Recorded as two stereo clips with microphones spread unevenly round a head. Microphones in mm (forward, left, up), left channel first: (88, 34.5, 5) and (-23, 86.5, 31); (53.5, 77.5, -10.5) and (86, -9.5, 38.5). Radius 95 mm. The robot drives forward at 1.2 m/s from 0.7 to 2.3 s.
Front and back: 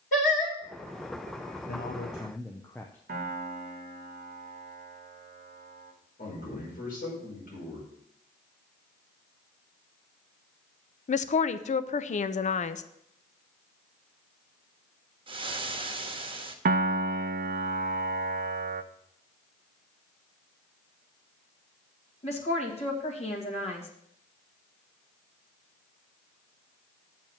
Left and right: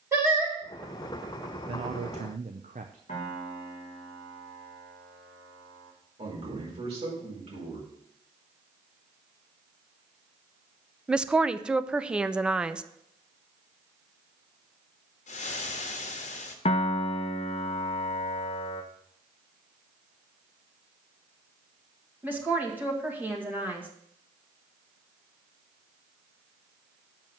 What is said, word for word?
Then Oliver turned and crept. I'm going for a settling tour. Miss Corny threw up her hands and eyes. Miss Corny threw up her hands and eyes.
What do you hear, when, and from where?
0.1 s singing: 15° right, 3.5 m
1.7 s a man speaking: 35° right, 0.8 m; by 3.0 s 105° right, 0.5 m
3.1 s a piano: 165° left, 1.7 m
6.2 s a man speaking: 60° right, 5 m
11.1 s a woman speaking: 5° left, 0.7 m
15.3 s frying: 120° left, 1.2 m
16.6 s a piano: 150° left, 0.6 m
22.2 s a woman speaking: 5° left, 2 m